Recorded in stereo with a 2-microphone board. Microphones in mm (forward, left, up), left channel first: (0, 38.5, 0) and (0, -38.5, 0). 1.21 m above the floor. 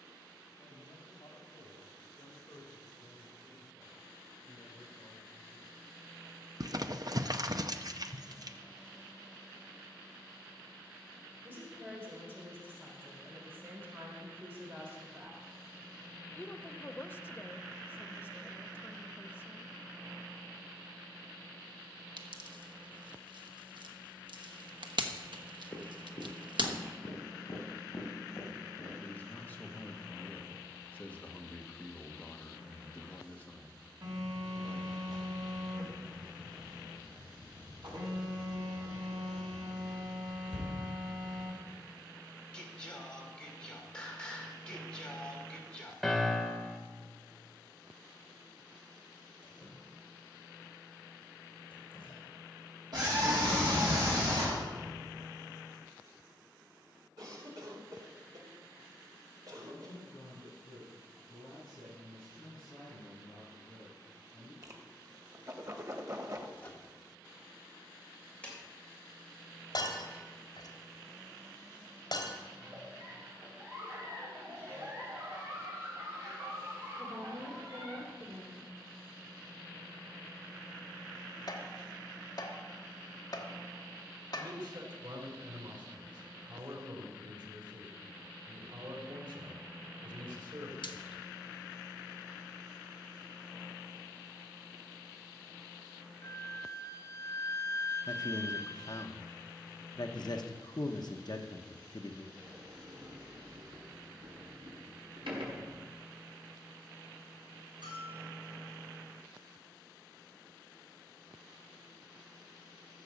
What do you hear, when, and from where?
0.6 s a man speaking: 60° left (ahead or behind), 3.5 m; by 5.7 s 40° left (ahead or behind), 5.5 m
6.6 s crumpling: 50° right (ahead or behind), 0.7 m
11.4 s a woman speaking: 25° right (ahead or behind), 3.5 m
16.4 s a woman speaking: 25° left (ahead or behind), 0.8 m
22.2 s a pop: 70° right (ahead or behind), 1.0 m
25.7 s running footsteps: 60° left (ahead or behind), 6 m; by 28.9 s 50° left (ahead or behind), 7 m
29.0 s a man speaking: 20° left (ahead or behind), 1.6 m
34.0 s a phone buzzing: 70° right (ahead or behind), 6 m
40.5 s a thud: 80° right, 5 m
42.5 s singing: 10° left (ahead or behind), 2 m
46.0 s a piano: centre (ahead or behind), 1.1 m
49.4 s dripping: 65° left (ahead or behind), 5 m
52.9 s a scream: 65° right (ahead or behind), 3.5 m
57.2 s a cough: 50° right (ahead or behind), 4 m
59.6 s a man speaking: 55° left (ahead or behind), 7.5 m
64.6 s a whoosh: 45° right (ahead or behind), 1.4 m
66.6 s a microwave: 25° left (ahead or behind), 1.7 m
68.4 s a clap: 15° left (ahead or behind), 3.5 m
69.8 s breaking glass: 55° left (ahead or behind), 2 m
72.5 s a giggle: 40° right (ahead or behind), 6 m
77.0 s a woman speaking: 60° right (ahead or behind), 3.5 m
81.5 s tapping: 55° left (ahead or behind), 1.4 m
84.3 s a man speaking: 65° right (ahead or behind), 3 m
90.8 s frying: 70° left (ahead or behind), 1.0 m
96.2 s a flute: 35° left (ahead or behind), 0.7 m
98.1 s a man speaking: 60° left (ahead or behind), 0.8 m
102.4 s a sliding door: 75° right (ahead or behind), 5 m
107.8 s a bell: 70° right (ahead or behind), 5 m